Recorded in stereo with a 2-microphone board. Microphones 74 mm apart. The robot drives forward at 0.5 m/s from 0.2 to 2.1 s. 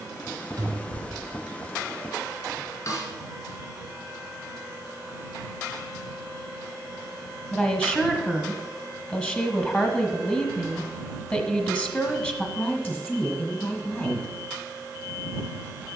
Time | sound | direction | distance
0.6 | a cupboard door | 55° right (ahead or behind) | 2.5 m
2.9 | a snare drum | 50° left (ahead or behind) | 2.5 m
7.5 | a woman speaking | 15° left (ahead or behind) | 1.2 m
12.6 | a woman speaking | 25° left (ahead or behind) | 1.7 m